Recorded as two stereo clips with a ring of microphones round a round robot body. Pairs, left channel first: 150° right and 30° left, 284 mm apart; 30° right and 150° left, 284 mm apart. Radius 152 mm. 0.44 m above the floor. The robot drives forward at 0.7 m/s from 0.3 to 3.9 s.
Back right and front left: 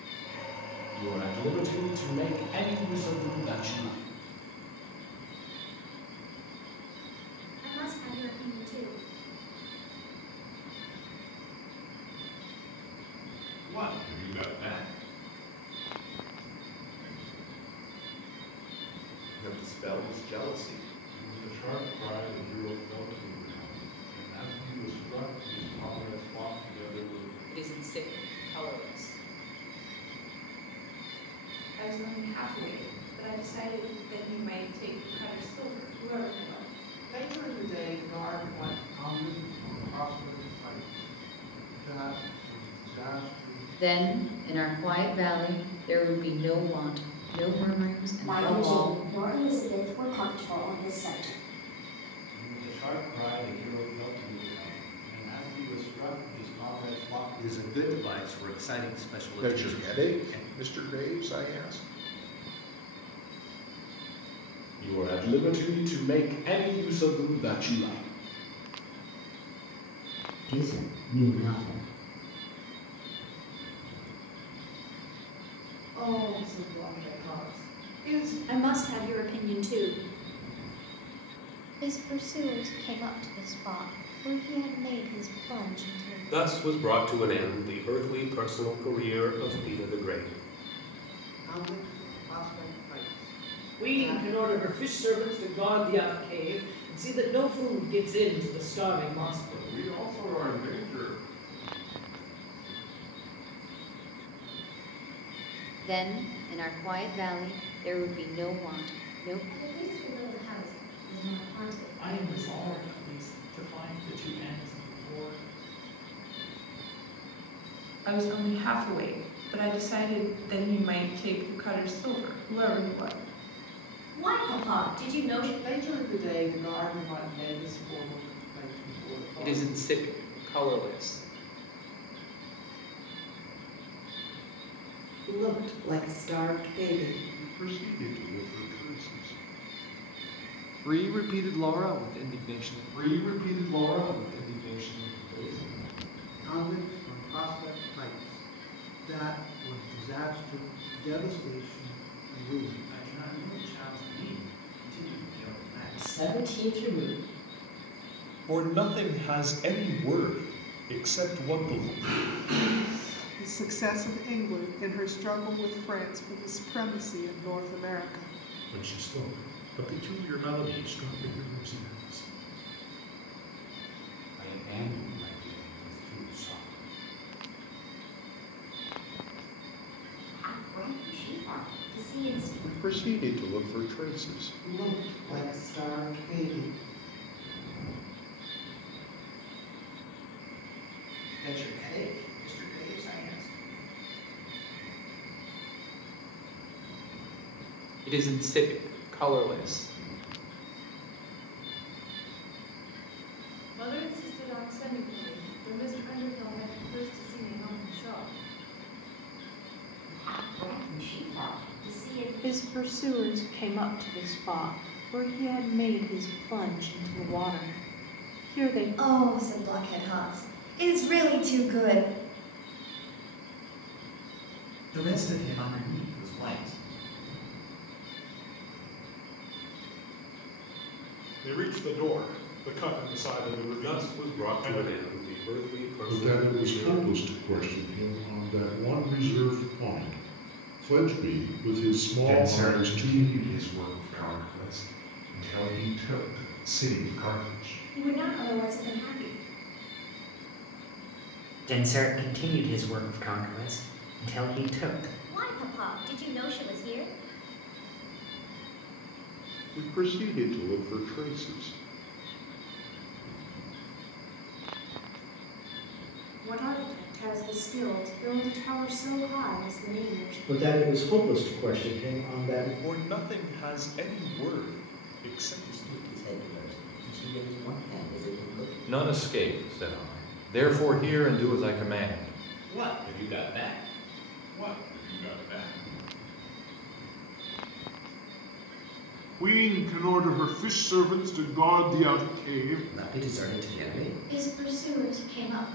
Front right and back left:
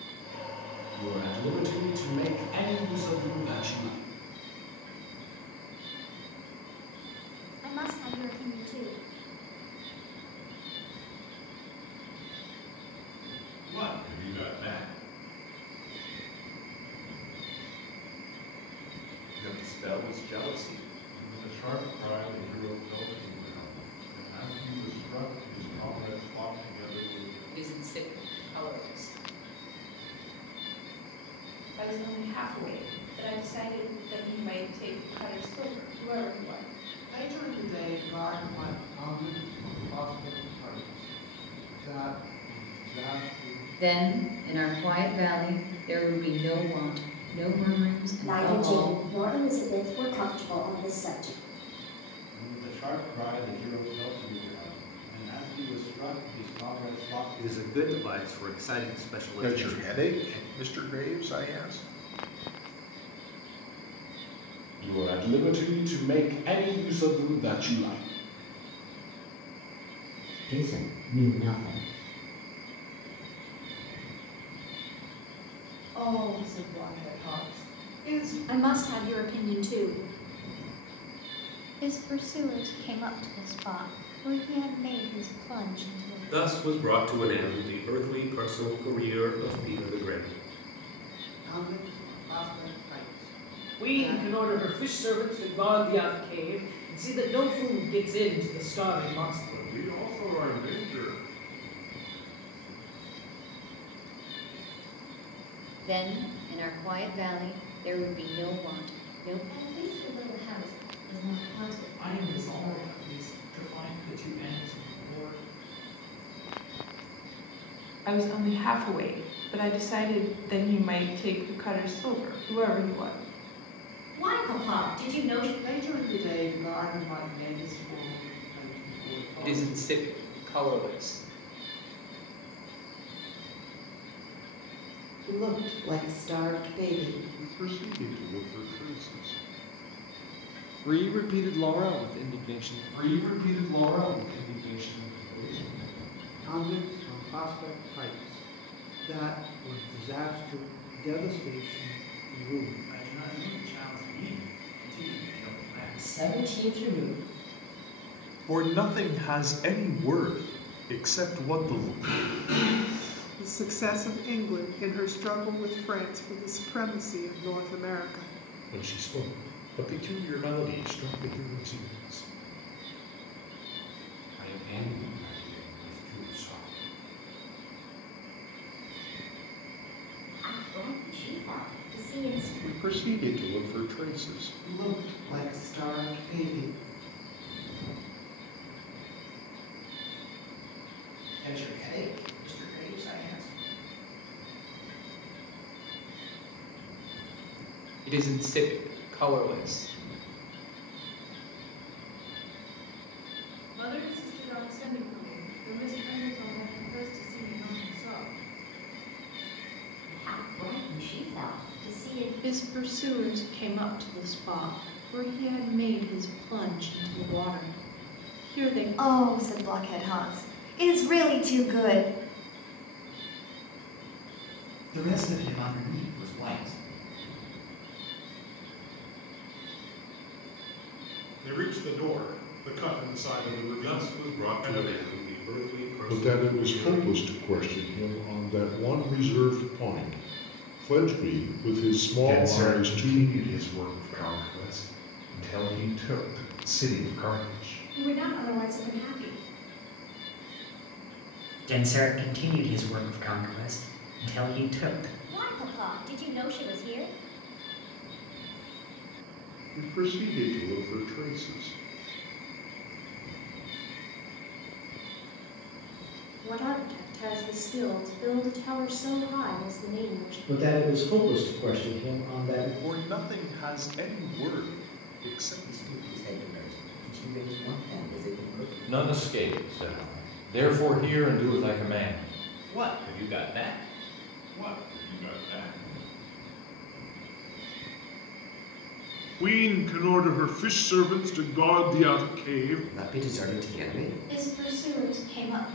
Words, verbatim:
You are at liberty to make any use of them that you like. I must have your opinion too. What have you got now? The spell was jealousy. It was the sharp cry that Hero felt from the mountain, and after he was struck, his comrades flocked together with It is insipid, colorless. I was only half awake, but I decided that he might take Cutter's silver, whoever he was. Later in the day, Guard met Condon on the Prospect Heights. That was a disaster. Then, in our quiet valley, there would be no want, no murmurings, and Neither above all, Jane nor Elizabeth were comfortable on this subject. It was the sharp cry that Hero felt from the mountain, and after he was struck, his comrades flocked. It is a good device for exciting special Does your occasions. headache, And Mister Graves? I asked. You are at liberty to make any use of them that you like. Jason knew nothing. Oh, said Roger Cox. His I must have your opinion too. His pursuers came up to the spot where he had made his plunge into the Thus was brought to an end the earthly personal career of Peter the Great. Condon on Prospect Heights. We That can order her fish servants to guard the outer cave and see that no food gets in to the starving marsupial. But we also are in danger. Then, in our quiet valley, there would be no want, no. And the beautiful little house was not haunted. I am resolved, at least, to find the two ends of the cord. I was only half awake, but I decided that he might take Cutter's silver, whoever he was. Why, Papa? Did you notice? Later in the day, the Gardener met Magus Forward, nineteen forty-five. It is insipid, colorless. He looked like a starved baby. We proceeded to look for traces. Free, repeated Laura with indignation. Free, repeated Laura with indignation in her face. Condon on Prospect Heights. That was disaster, devastation, ruin. I do not know the child's name, continued the old man. Seventeenth removed. For nothing has any worth except what the the success of England in her struggle with France for the supremacy of North America. When she spoke, a peculiar melody struck the hearer's ears. I am angry, my dear, withdrew softly. How frightened she felt to see his. We proceeded to look for traces. He looked like a starved baby. Has your headache, Mister Graves? I asked. It is insipid, colorless. Mother insisted on sending for me, though Mister Underhill had proposed to see me home himself. And how frightened she felt to see it. His pursuers came up to the spot where he had made his plunge into the water. Here they. Oh, said Blockhead Hans. It is really too good. The rest of him underneath was white. They reached the door, the cut in the side of the ravine. Thus was brought to an end the earthly person. But that it was hopeless to question him on that one reserved point. Fledgeby, with his small eyes, continued his work of conquest until he took the city of Carthage. He would not otherwise have been happy. Genseric continued his work of conquest until he took. Why, Papa? Did you know she was here? We proceeded to look for traces. What architect has the skill to build a tower so high as the name which. But that it was hopeless to question him on that. For nothing has any worth except. He stooped his head to nurse it, and she raised one hand as if in cooking. None escape, said I. Therefore hear and do as I command. What have you got back? What have you got back? Queen can order her fish servants to guard the outer cave. La Petite Sardiente. His pursuers came up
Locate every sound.
0.9 s a man speaking: 115° left, 1.7 m; by 4.0 s 155° left, 3 m
7.6 s a woman speaking: 65° left, 1.4 m
13.7 s a man speaking: 120° left, 3 m
19.4 s a man speaking: 170° left, 1.6 m
21.1 s a man speaking: 155° left, 3 m
27.5 s a woman speaking: 160° left, 1.4 m
31.8 s a woman speaking: 85° left, 2.5 m
37.1 s a woman speaking: 150° left, 3 m
38.9 s a man speaking: 40° left, 2 m
43.8 s a woman speaking: 170° right, 1.2 m
48.2 s a woman speaking: 35° left, 2.5 m
52.3 s a man speaking: 170° right, 2.5 m
57.4 s a man speaking: 130° right, 1.1 m
59.4 s a man speaking: 80° left, 0.7 m
64.8 s a man speaking: 170° right, 0.9 m
70.5 s a man speaking: 145° right, 2.5 m
76.0 s a woman speaking: 80° left, 1.7 m
78.5 s a woman speaking: 85° left, 0.9 m
81.8 s a woman speaking: 80° left, 0.9 m
86.3 s a man speaking: 150° left, 1.5 m
91.5 s a man speaking: 165° left, 1.5 m
93.8 s a man speaking: 85° left, 0.9 m
99.5 s a man speaking: 115° left, 2 m
105.9 s a woman speaking: 120° left, 0.8 m
109.5 s a woman speaking: 155° left, 3.5 m
112.0 s a woman speaking: 145° left, 2.5 m
118.0 s a woman speaking: 55° left, 1.4 m
124.1 s a woman speaking: 85° left, 3 m
125.6 s a woman speaking: 145° left, 2 m
129.4 s a woman speaking: straight behind, 0.9 m
135.3 s a woman speaking: 80° left, 1.2 m
137.4 s a man speaking: 140° right, 1.2 m
140.8 s a man speaking: 65° right, 0.7 m
142.9 s a man speaking: 155° left, 3 m
146.4 s a man speaking: 125° right, 1.3 m
152.9 s a man speaking: 160° left, 3.5 m
156.0 s a man speaking: 165° right, 3 m
158.5 s a man speaking: 35° left, 0.7 m
162.0 s throat clearing: 70° left, 2 m
163.4 s a woman speaking: 95° right, 0.7 m
168.7 s a man speaking: 30° left, 1.5 m
174.4 s a man speaking: 130° left, 2 m
180.3 s a woman speaking: 145° right, 2.5 m
182.6 s a man speaking: 170° left, 0.8 m
184.6 s a woman speaking: 135° left, 3.5 m
191.4 s a man speaking: 160° left, 3 m
198.1 s a woman speaking: 115° left, 1.0 m
203.8 s a woman speaking: straight behind, 1.8 m
210.1 s a woman speaking: 60° left, 2 m
212.4 s a woman speaking: 135° left, 1.0 m
219.0 s a woman speaking: 55° left, 1.3 m
224.9 s a man speaking: 155° right, 1.9 m
231.4 s a man speaking: 165° left, 1.8 m
233.8 s a man speaking: 135° left, 1.7 m
236.1 s a man speaking: 30° left, 1.5 m
242.2 s a man speaking: 35° left, 2 m
247.9 s a woman speaking: 145° left, 3 m
251.7 s a man speaking: 130° left, 1.6 m
255.3 s a woman speaking: 150° right, 1.1 m
259.8 s a man speaking: 125° left, 0.9 m
266.4 s a woman speaking: 35° left, 1.6 m
270.5 s a man speaking: 100° left, 1.4 m
272.8 s a man speaking: 160° right, 0.9 m
275.6 s a man speaking: 160° right, 1.8 m
278.9 s a man speaking: 120° left, 1.0 m
282.7 s a man speaking: 95° left, 2 m
284.5 s a man speaking: 155° right, 2 m
289.4 s a man speaking: 25° right, 0.7 m
292.9 s a man speaking: 60° left, 1.7 m
294.3 s a woman speaking: 80° left, 3.5 m